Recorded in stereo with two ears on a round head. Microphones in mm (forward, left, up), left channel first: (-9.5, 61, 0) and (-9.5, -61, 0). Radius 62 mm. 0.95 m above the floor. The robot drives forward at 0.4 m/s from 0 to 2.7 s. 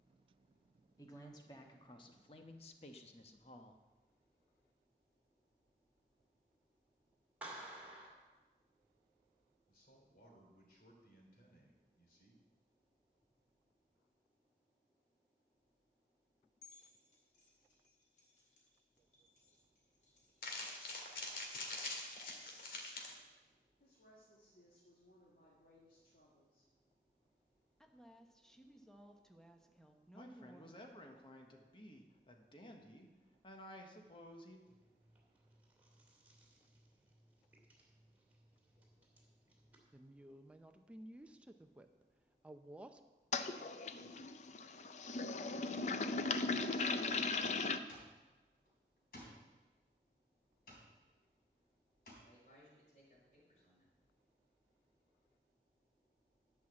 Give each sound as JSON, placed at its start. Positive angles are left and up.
{"t": 1.0, "sound": "a man speaking", "side_deg": 25, "distance_m": 1.5}
{"t": 7.4, "sound": "a clap", "side_deg": -10, "distance_m": 2.5}
{"t": 9.7, "sound": "a man speaking", "side_deg": 65, "distance_m": 3.0}
{"t": 16.6, "sound": "keys jangling", "side_deg": 60, "distance_m": 4.5}
{"t": 20.4, "sound": "crumpling", "side_deg": 70, "distance_m": 1.9}
{"t": 23.8, "sound": "a woman speaking", "side_deg": 75, "distance_m": 2.0}
{"t": 27.8, "sound": "a woman speaking", "side_deg": 5, "distance_m": 1.1}
{"t": 30.1, "sound": "a man speaking", "side_deg": 35, "distance_m": 1.4}
{"t": 34.7, "sound": "chewing", "side_deg": -15, "distance_m": 2.5}
{"t": 39.9, "sound": "a woman speaking", "side_deg": -10, "distance_m": 0.6}
{"t": 43.3, "sound": "a toilet flushing", "side_deg": 55, "distance_m": 0.5}
{"t": 47.9, "sound": "an alarm clock", "side_deg": 80, "distance_m": 3.5}
{"t": 52.2, "sound": "a man speaking", "side_deg": 50, "distance_m": 4.5}